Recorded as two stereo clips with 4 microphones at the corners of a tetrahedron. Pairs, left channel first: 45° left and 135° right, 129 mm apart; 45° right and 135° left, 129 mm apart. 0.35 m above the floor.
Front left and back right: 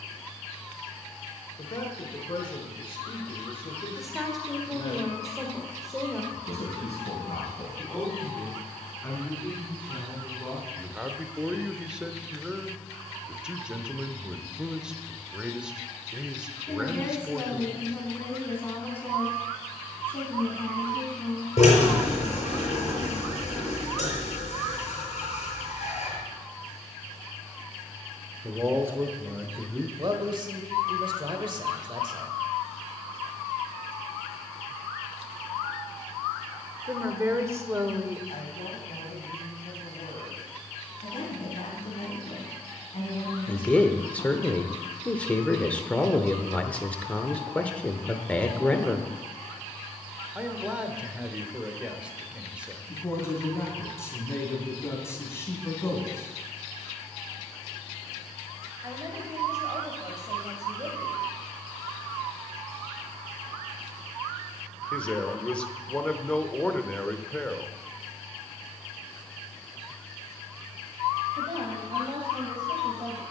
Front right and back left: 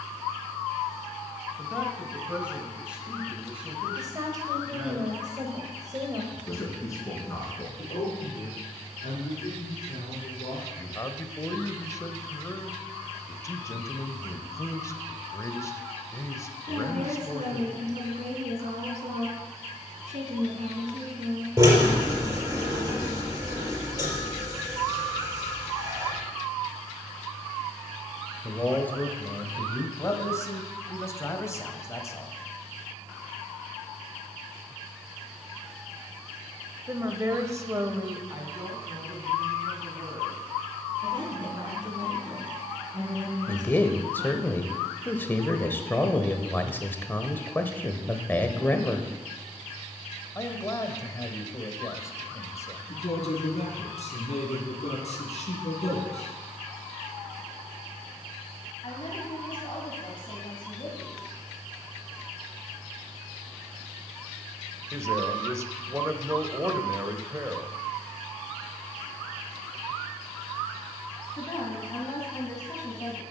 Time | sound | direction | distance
1.6 | a man speaking | 60° left | 1.4 m
4.0 | a woman speaking | 140° left | 1.5 m
6.3 | a man speaking | 15° left | 3.5 m
7.8 | a woman speaking | 35° right | 4 m
10.8 | a man speaking | 60° right | 0.9 m
16.7 | a woman speaking | 115° left | 3 m
21.6 | a drill | 70° left | 5.5 m
28.4 | a man speaking | 95° right | 1.2 m
30.0 | a man speaking | 100° right | 1.5 m
36.9 | a woman speaking | 175° left | 1.2 m
38.3 | a woman speaking | 70° left | 3 m
41.0 | a woman speaking | 80° left | 4 m
43.5 | a man speaking | 15° right | 1.0 m
50.4 | a man speaking | 65° right | 1.2 m
52.9 | a man speaking | 25° right | 3 m
58.8 | a woman speaking | 85° right | 1.8 m
64.9 | a man speaking | 115° left | 0.8 m
71.4 | a woman speaking | 100° right | 1.9 m